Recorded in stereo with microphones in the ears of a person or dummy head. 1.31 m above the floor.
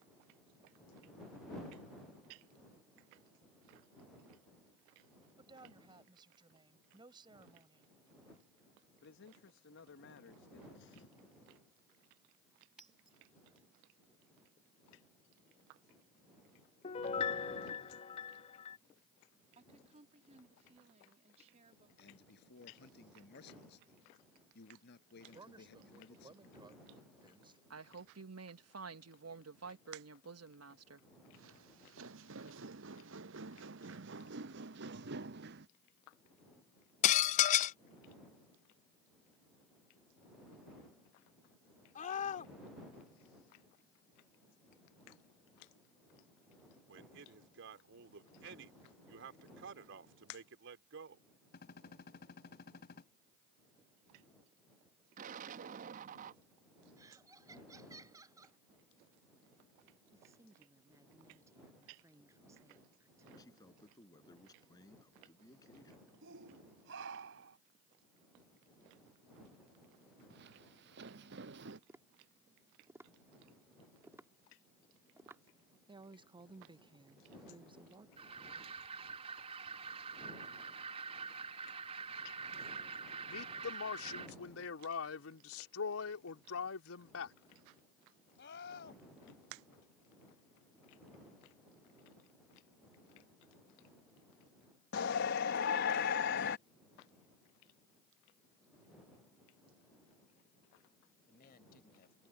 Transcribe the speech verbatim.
Put down your hat, Mister Germain. No ceremony. But his interest in other matters didn't. I could comprehend the feeling and share both. And before hunting them mercilessly, you would not wait until they had committed some. I hope you mayn't find you've warmed a viper in your bosom, master. When it has got hold of anything, you have to cut it off to make it let go. That the weather was playing up to the occasion. They always called him Big Hands, but he was a lark. Meet the Martians when they arrive and destroy or drive them back.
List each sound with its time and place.
5.4 s a woman speaking: 35° right (ahead or behind)
9.0 s a man speaking: 75° left (ahead or behind)
10.8 s a thud: 65° left (ahead or behind)
12.8 s breaking glass: 10° right (ahead or behind)
16.8 s a piano: 25° left (ahead or behind)
19.6 s a woman speaking: 45° right (ahead or behind)
22.0 s a man speaking: 55° left (ahead or behind)
25.3 s a man speaking: 10° right (ahead or behind)
27.7 s a woman speaking: 75° right (ahead or behind)
31.3 s footsteps: 85° right; by 35.7 s 70° right (ahead or behind)
37.0 s dishes clattering: 35° left (ahead or behind)
42.0 s a scream: 50° left (ahead or behind)
46.9 s a man speaking: 60° right (ahead or behind)
51.5 s a gunshot: 50° left (ahead or behind)
55.2 s an explosion: 50° right (ahead or behind)
57.0 s laughter: 30° right (ahead or behind)
60.1 s a woman speaking: 25° right (ahead or behind)
63.4 s a man speaking: 10° left (ahead or behind)
66.2 s a shout: 80° right
70.3 s footsteps: 70° right (ahead or behind); by 71.8 s 75° right (ahead or behind)
71.9 s tapping: 5° right (ahead or behind)
75.9 s a woman speaking: 15° right (ahead or behind)
78.2 s an alarm: 40° right (ahead or behind)
83.3 s a man speaking: 80° left
88.4 s a scream: 60° left (ahead or behind)
94.9 s a shout: 70° left (ahead or behind)
101.3 s a woman speaking: 45° left (ahead or behind)